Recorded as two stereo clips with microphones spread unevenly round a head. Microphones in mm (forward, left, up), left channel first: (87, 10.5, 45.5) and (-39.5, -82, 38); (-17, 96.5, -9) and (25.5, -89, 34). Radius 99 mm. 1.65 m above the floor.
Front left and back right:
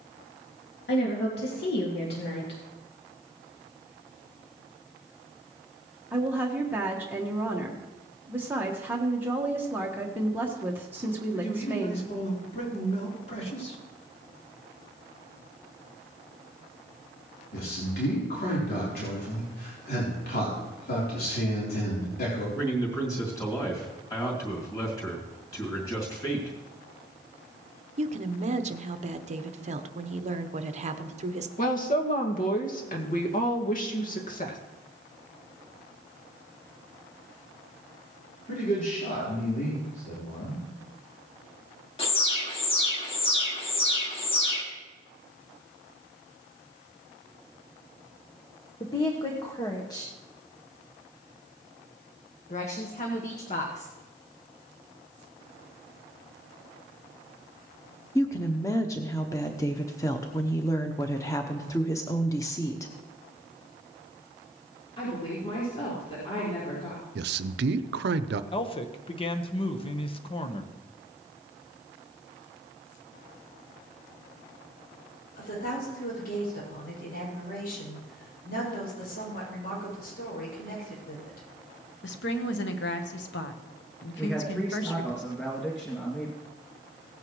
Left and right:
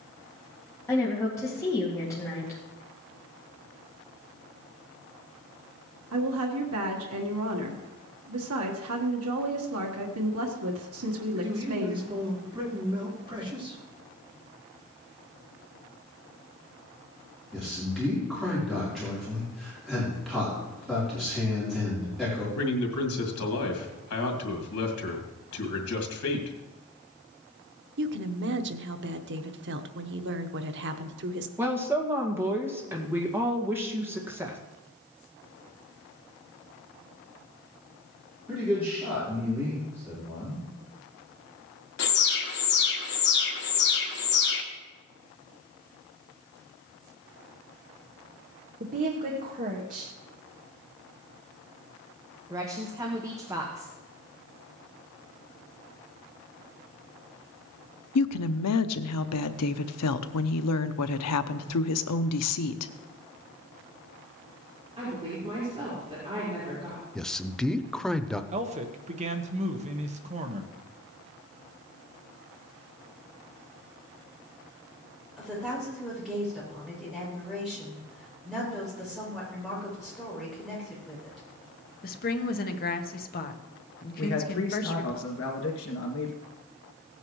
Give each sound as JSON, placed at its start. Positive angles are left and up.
{"t": 0.9, "sound": "a woman speaking", "azimuth_deg": 30, "distance_m": 2.0}
{"t": 6.1, "sound": "a woman speaking", "azimuth_deg": -65, "distance_m": 1.4}
{"t": 11.3, "sound": "a man speaking", "azimuth_deg": -10, "distance_m": 4.0}
{"t": 17.5, "sound": "a man speaking", "azimuth_deg": 15, "distance_m": 3.5}
{"t": 22.6, "sound": "a man speaking", "azimuth_deg": 110, "distance_m": 2.5}
{"t": 28.0, "sound": "a woman speaking", "azimuth_deg": -100, "distance_m": 1.0}
{"t": 31.6, "sound": "a woman speaking", "azimuth_deg": 0, "distance_m": 2.0}
{"t": 38.5, "sound": "a man speaking", "azimuth_deg": 5, "distance_m": 4.5}
{"t": 42.0, "sound": "an alarm", "azimuth_deg": 90, "distance_m": 1.6}
{"t": 48.8, "sound": "a woman speaking", "azimuth_deg": -30, "distance_m": 1.3}
{"t": 52.5, "sound": "a woman speaking", "azimuth_deg": -5, "distance_m": 1.4}
{"t": 58.1, "sound": "a woman speaking", "azimuth_deg": 110, "distance_m": 0.7}
{"t": 65.0, "sound": "a woman speaking", "azimuth_deg": -15, "distance_m": 5.0}
{"t": 67.2, "sound": "a man speaking", "azimuth_deg": -170, "distance_m": 0.5}
{"t": 68.5, "sound": "a man speaking", "azimuth_deg": -20, "distance_m": 1.2}
{"t": 75.4, "sound": "a woman speaking", "azimuth_deg": 10, "distance_m": 6.5}
{"t": 82.0, "sound": "a woman speaking", "azimuth_deg": 60, "distance_m": 1.1}
{"t": 84.2, "sound": "a man speaking", "azimuth_deg": 120, "distance_m": 2.0}